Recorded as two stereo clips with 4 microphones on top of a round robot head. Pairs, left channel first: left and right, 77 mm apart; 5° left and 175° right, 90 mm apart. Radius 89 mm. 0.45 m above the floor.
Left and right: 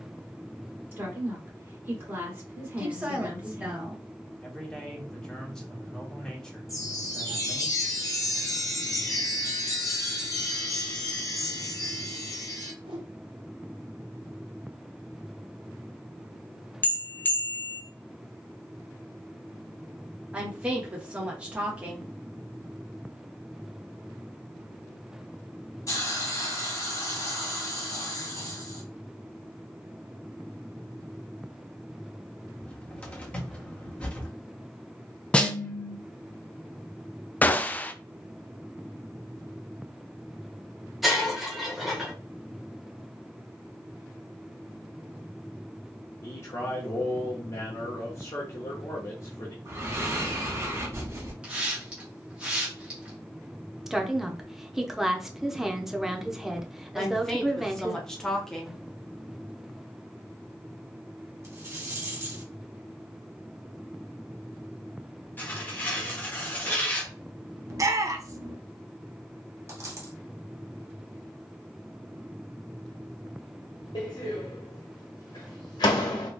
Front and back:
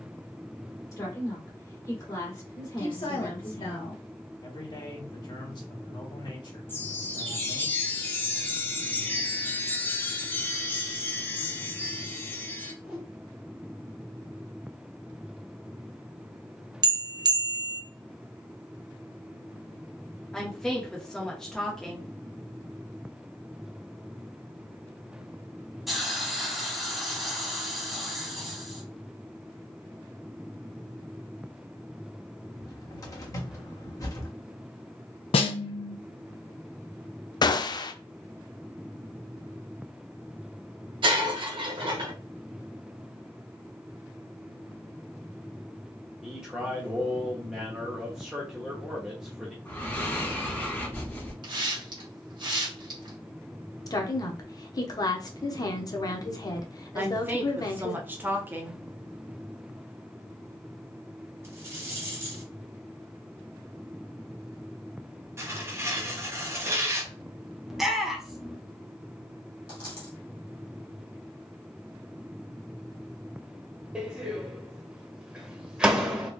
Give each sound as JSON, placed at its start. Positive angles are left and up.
{"t": 0.9, "sound": "a woman speaking", "azimuth_deg": -35, "distance_m": 2.5}
{"t": 2.8, "sound": "a woman speaking", "azimuth_deg": -15, "distance_m": 1.9}
{"t": 4.4, "sound": "a man speaking", "azimuth_deg": 10, "distance_m": 1.9}
{"t": 6.7, "sound": "a chime", "azimuth_deg": 65, "distance_m": 1.2}
{"t": 12.8, "sound": "a whoosh", "azimuth_deg": -95, "distance_m": 1.1}
{"t": 16.8, "sound": "a bell", "azimuth_deg": 155, "distance_m": 0.7}
{"t": 20.3, "sound": "a woman speaking", "azimuth_deg": -65, "distance_m": 1.2}
{"t": 25.9, "sound": "a hiss", "azimuth_deg": 100, "distance_m": 1.8}
{"t": 32.6, "sound": "a cupboard door", "azimuth_deg": 25, "distance_m": 1.5}
{"t": 35.3, "sound": "a snare drum", "azimuth_deg": 15, "distance_m": 0.7}
{"t": 37.4, "sound": "a gunshot", "azimuth_deg": 25, "distance_m": 0.5}
{"t": 41.0, "sound": "breaking glass", "azimuth_deg": 180, "distance_m": 1.2}
{"t": 46.2, "sound": "a man speaking", "azimuth_deg": 105, "distance_m": 1.1}
{"t": 49.6, "sound": "breathing", "azimuth_deg": -55, "distance_m": 1.3}
{"t": 51.4, "sound": "a hiss", "azimuth_deg": -160, "distance_m": 1.5}
{"t": 53.9, "sound": "a woman speaking", "azimuth_deg": -5, "distance_m": 1.0}
{"t": 57.0, "sound": "a woman speaking", "azimuth_deg": 160, "distance_m": 1.0}
{"t": 61.4, "sound": "a rattle", "azimuth_deg": -125, "distance_m": 1.9}
{"t": 65.4, "sound": "tearing paper", "azimuth_deg": 145, "distance_m": 1.4}
{"t": 67.7, "sound": "a shout", "azimuth_deg": -90, "distance_m": 1.0}
{"t": 69.7, "sound": "a dropped coin", "azimuth_deg": -40, "distance_m": 2.0}
{"t": 74.0, "sound": "a door slam", "azimuth_deg": 105, "distance_m": 1.3}